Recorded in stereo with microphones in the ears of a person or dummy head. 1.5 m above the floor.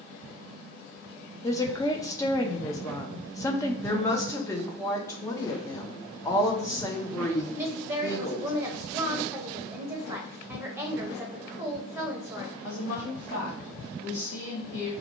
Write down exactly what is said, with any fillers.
There's a great stirring in Islam. Something. There must have been quite twenty of them, all of the same breed. Missus Berry was a woman of strong prejudice and dislike, and her anger was of the cold, sullen sort. As a matter of fact, we see and hear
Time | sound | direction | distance
1.4 | a woman speaking | 10° left (ahead or behind) | 0.7 m
3.8 | a woman speaking | 10° left (ahead or behind) | 0.9 m
7.5 | a woman speaking | 20° right (ahead or behind) | 1.0 m
12.6 | a woman speaking | 25° left (ahead or behind) | 1.4 m